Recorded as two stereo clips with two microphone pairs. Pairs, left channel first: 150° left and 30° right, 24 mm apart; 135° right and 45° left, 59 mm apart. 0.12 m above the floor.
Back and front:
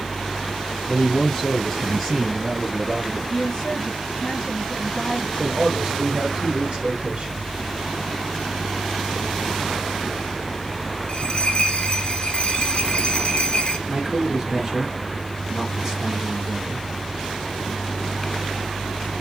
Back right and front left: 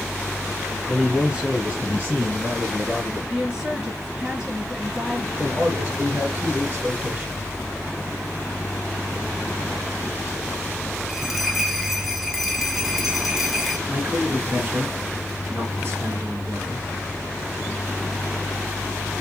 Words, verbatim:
Only one service can be seen, and that was Madonna. The insurgent canceled and died. In August, we had two weeks vacation. My career was better, notwithstanding the weather.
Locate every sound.
0.9 s a man speaking: 135° left, 1.7 m; by 3.2 s 35° left, 2.5 m
3.3 s a woman speaking: 125° left, 1.5 m
5.4 s a man speaking: 15° right, 2 m
11.1 s a bell: 135° left, 0.6 m
13.9 s a man speaking: 20° left, 2 m